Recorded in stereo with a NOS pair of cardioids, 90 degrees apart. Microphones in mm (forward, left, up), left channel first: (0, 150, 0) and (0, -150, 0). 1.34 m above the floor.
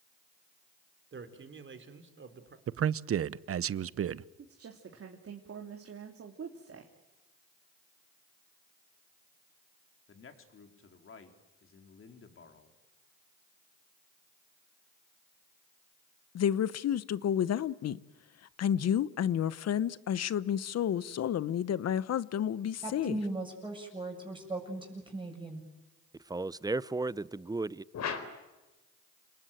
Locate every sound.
1.1 s a man speaking: 40° right, 4 m
2.7 s a man speaking: 50° right, 0.9 m
4.4 s a woman speaking: 50° right, 3 m
10.1 s a man speaking: 45° left, 4 m
16.4 s a woman speaking: 55° left, 0.9 m
22.8 s a woman speaking: 15° right, 7 m
26.1 s a man speaking: 10° right, 0.7 m
27.9 s a whoosh: 60° left, 4.5 m